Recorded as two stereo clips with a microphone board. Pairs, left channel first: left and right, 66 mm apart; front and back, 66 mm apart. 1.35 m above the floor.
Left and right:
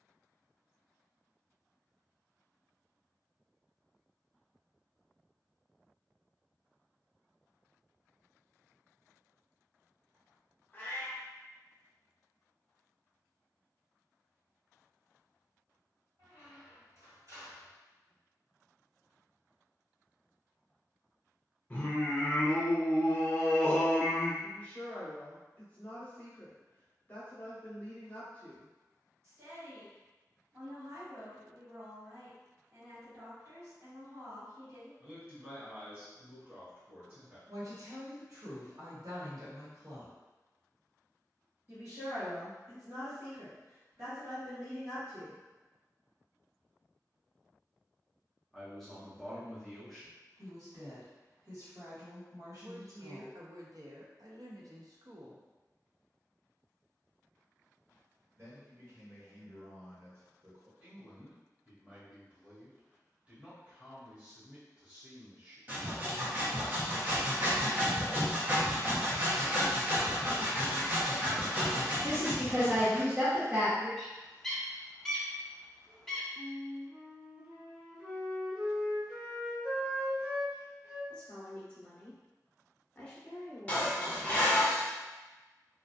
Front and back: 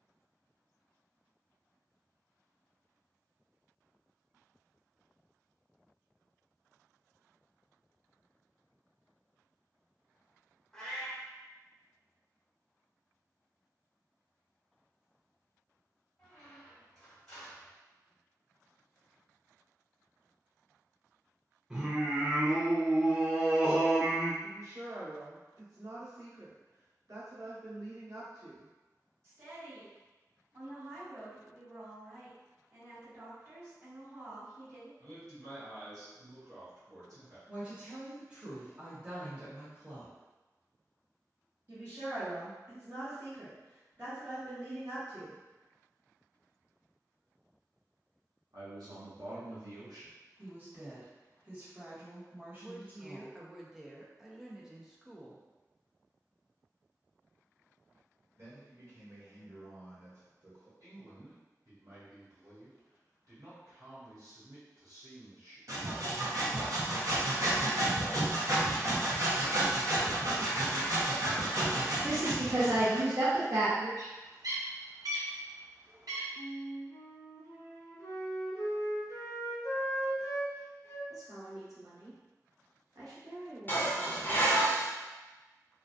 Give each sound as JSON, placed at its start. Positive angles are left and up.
{"t": 10.7, "sound": "a cat meowing", "azimuth_deg": 75, "distance_m": 0.6}
{"t": 16.2, "sound": "a squeak", "azimuth_deg": -80, "distance_m": 1.7}
{"t": 21.7, "sound": "singing", "azimuth_deg": 115, "distance_m": 0.6}
{"t": 24.4, "sound": "a woman speaking", "azimuth_deg": 155, "distance_m": 0.9}
{"t": 29.2, "sound": "a woman speaking", "azimuth_deg": -130, "distance_m": 1.3}
{"t": 35.0, "sound": "a man speaking", "azimuth_deg": -160, "distance_m": 1.7}
{"t": 37.5, "sound": "a woman speaking", "azimuth_deg": -105, "distance_m": 1.3}
{"t": 41.7, "sound": "a woman speaking", "azimuth_deg": -135, "distance_m": 1.0}
{"t": 48.5, "sound": "a man speaking", "azimuth_deg": 175, "distance_m": 0.5}
{"t": 50.4, "sound": "a woman speaking", "azimuth_deg": -125, "distance_m": 1.3}
{"t": 52.5, "sound": "a woman speaking", "azimuth_deg": -100, "distance_m": 0.5}
{"t": 58.4, "sound": "a man speaking", "azimuth_deg": -140, "distance_m": 1.3}
{"t": 60.8, "sound": "a man speaking", "azimuth_deg": -160, "distance_m": 1.4}
{"t": 65.7, "sound": "sawing", "azimuth_deg": -150, "distance_m": 0.6}
{"t": 72.0, "sound": "a woman speaking", "azimuth_deg": -160, "distance_m": 0.7}
{"t": 74.0, "sound": "a bird", "azimuth_deg": 170, "distance_m": 0.6}
{"t": 76.4, "sound": "a flute", "azimuth_deg": -15, "distance_m": 0.6}
{"t": 81.1, "sound": "a woman speaking", "azimuth_deg": 160, "distance_m": 0.9}
{"t": 83.7, "sound": "dishes clattering", "azimuth_deg": 30, "distance_m": 0.6}